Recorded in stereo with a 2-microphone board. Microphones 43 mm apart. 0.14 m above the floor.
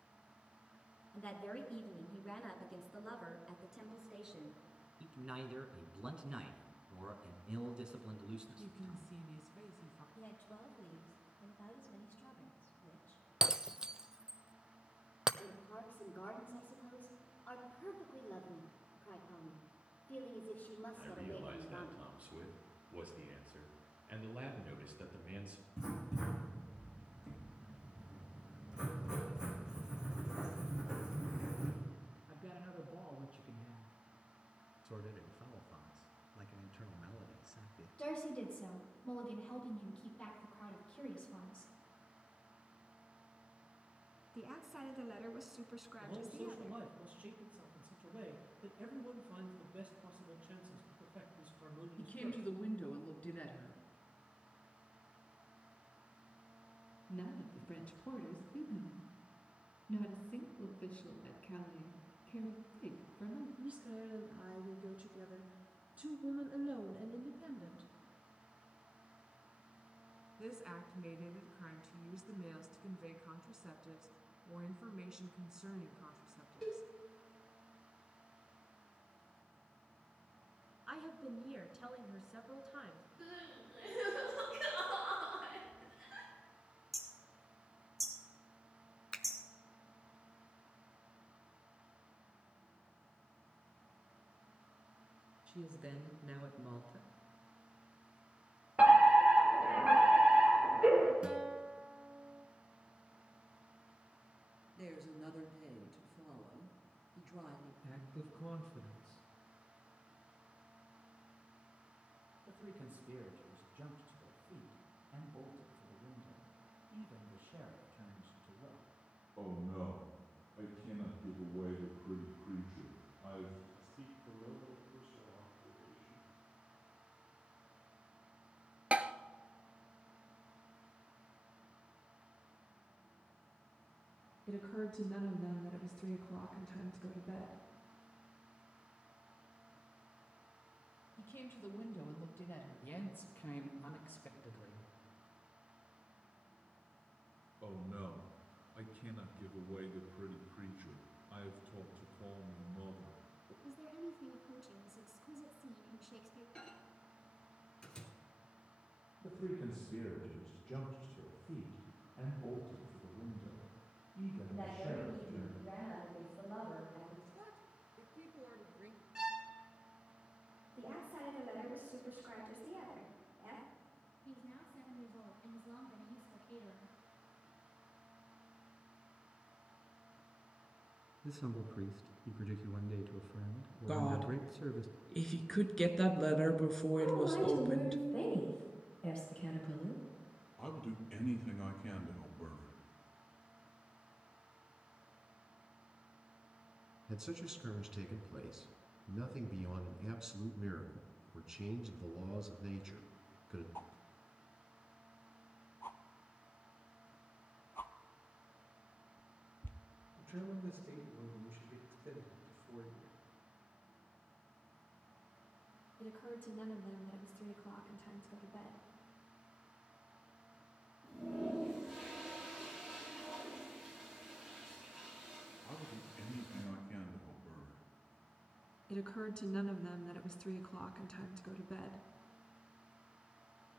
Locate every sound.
1.1 s a woman speaking: 35° left (ahead or behind), 2 m; by 4.6 s 25° right (ahead or behind), 3 m
5.0 s a man speaking: 25° right (ahead or behind), 1.7 m
8.6 s a woman speaking: centre (ahead or behind), 1.2 m
10.2 s a woman speaking: 45° left (ahead or behind), 4 m
13.4 s breaking glass: 15° right (ahead or behind), 0.6 m
15.4 s a woman speaking: 45° left (ahead or behind), 3 m
20.9 s a man speaking: 40° right (ahead or behind), 2.5 m
25.8 s writing: 20° right (ahead or behind), 7 m
32.3 s a man speaking: 40° right (ahead or behind), 1.5 m
34.9 s a man speaking: 15° right (ahead or behind), 1.3 m
38.0 s a woman speaking: 25° left (ahead or behind), 5 m
44.3 s a woman speaking: 5° right (ahead or behind), 1.1 m
46.0 s a man speaking: 40° right (ahead or behind), 2.5 m
52.0 s a woman speaking: 40° left (ahead or behind), 1.7 m
57.1 s a woman speaking: 40° left (ahead or behind), 3.5 m
63.6 s a woman speaking: 40° right (ahead or behind), 1.5 m
70.4 s a woman speaking: 15° right (ahead or behind), 1.2 m
76.6 s a cowbell: 10° left (ahead or behind), 7 m
80.9 s a woman speaking: 15° right (ahead or behind), 1.5 m
83.2 s crying: 20° right (ahead or behind), 8 m
86.9 s hammering: centre (ahead or behind), 2 m
89.1 s a finger snap: 15° left (ahead or behind), 0.9 m
95.5 s a man speaking: 30° right (ahead or behind), 1.9 m
98.8 s a fire alarm: 35° right (ahead or behind), 5 m
101.2 s a guitar: 30° right (ahead or behind), 1.1 m
104.8 s a woman speaking: 5° right (ahead or behind), 2 m
107.8 s a man speaking: 15° left (ahead or behind), 1.8 m
112.4 s a man speaking: 55° right (ahead or behind), 3.5 m
119.4 s a man speaking: 15° right (ahead or behind), 5 m
123.7 s a man speaking: 25° right (ahead or behind), 3 m
128.9 s tapping: 35° right (ahead or behind), 0.5 m
134.5 s a woman speaking: 20° left (ahead or behind), 1.8 m
141.2 s a woman speaking: 75° left (ahead or behind), 3.5 m
142.8 s a man speaking: 60° left (ahead or behind), 3 m
147.6 s a man speaking: 45° right (ahead or behind), 2 m
153.6 s a woman speaking: 5° right (ahead or behind), 1.1 m
156.6 s a microwave: 25° left (ahead or behind), 2.5 m
159.2 s a man speaking: 15° left (ahead or behind), 4.5 m
164.5 s a woman speaking: 30° left (ahead or behind), 8 m
167.3 s a woman speaking: 60° right (ahead or behind), 1.9 m
169.2 s a violin: 20° right (ahead or behind), 1.8 m
170.8 s a woman speaking: 55° right (ahead or behind), 5 m
174.2 s a woman speaking: 35° left (ahead or behind), 2.5 m
181.2 s a man speaking: 5° right (ahead or behind), 1.2 m
183.9 s a woman speaking: 10° left (ahead or behind), 1.6 m
187.0 s a woman speaking: 30° left (ahead or behind), 4.5 m
190.6 s a man speaking: 15° left (ahead or behind), 3 m
197.1 s a man speaking: 15° right (ahead or behind), 1.5 m
203.8 s a whoosh: 70° left (ahead or behind), 0.6 m
210.2 s a man speaking: 70° right (ahead or behind), 6 m
216.0 s a woman speaking: 45° left (ahead or behind), 4 m
221.0 s a toilet flushing: 10° right (ahead or behind), 7.5 m
225.6 s a man speaking: 30° left (ahead or behind), 3 m
228.9 s a woman speaking: 20° left (ahead or behind), 1.2 m